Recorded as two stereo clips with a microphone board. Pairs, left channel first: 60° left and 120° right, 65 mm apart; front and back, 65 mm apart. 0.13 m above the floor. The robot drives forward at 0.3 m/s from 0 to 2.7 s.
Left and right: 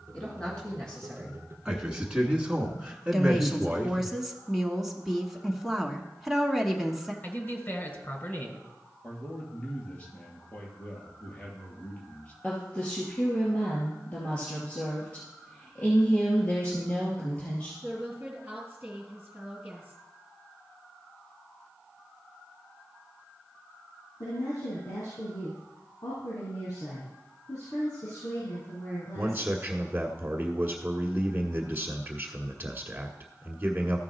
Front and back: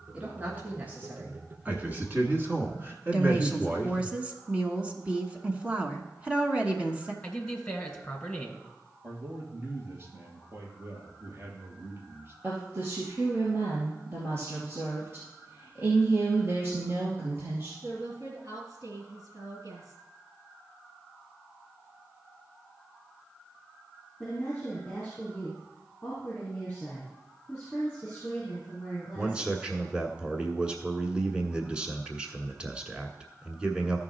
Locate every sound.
0.1 s a man speaking: 125° left, 1.8 m; by 1.4 s 135° left, 2.0 m
1.6 s a man speaking: 175° left, 1.4 m; by 4.1 s straight behind, 1.6 m
3.1 s a woman speaking: 165° left, 1.1 m
7.2 s a man speaking: 60° left, 1.5 m
9.0 s a man speaking: 130° left, 3 m
12.4 s a woman speaking: 130° left, 2.5 m
17.8 s a woman speaking: straight behind, 3.5 m
24.2 s a woman speaking: 75° left, 4 m
29.1 s a man speaking: 115° right, 1.2 m